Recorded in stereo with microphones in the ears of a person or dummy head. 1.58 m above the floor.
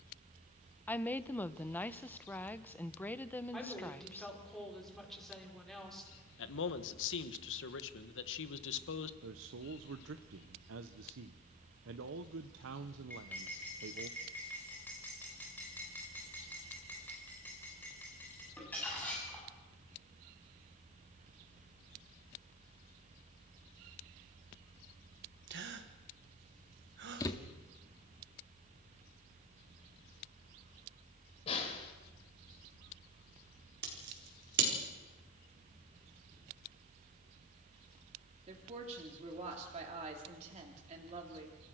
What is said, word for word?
I made them of the nicest rags and braided them in I stripes. He felt cold as much as anyone else. At moments it seemed to Sir Richmond that she was disposed. Their souls were drifting as the sea, and all good towns and lands they all... Their fortunes were watched by eyes intent and lovely.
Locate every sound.
0.9 s a woman speaking: 10° left (ahead or behind), 1.0 m
3.5 s a woman speaking: 5° left (ahead or behind), 6 m
6.4 s a man speaking: 70° left (ahead or behind), 1.6 m
9.2 s a man speaking: 75° right (ahead or behind), 1.0 m
13.1 s cutlery clinking: 10° left (ahead or behind), 4 m
18.6 s crumpling: 5° left (ahead or behind), 8 m
25.5 s a gasp: 65° right (ahead or behind), 1.6 m
27.2 s a thud: 20° left (ahead or behind), 1.7 m
31.5 s a snare drum: 35° left (ahead or behind), 3.5 m
33.8 s scissors: 60° right (ahead or behind), 4.5 m
38.5 s a woman speaking: 35° right (ahead or behind), 3 m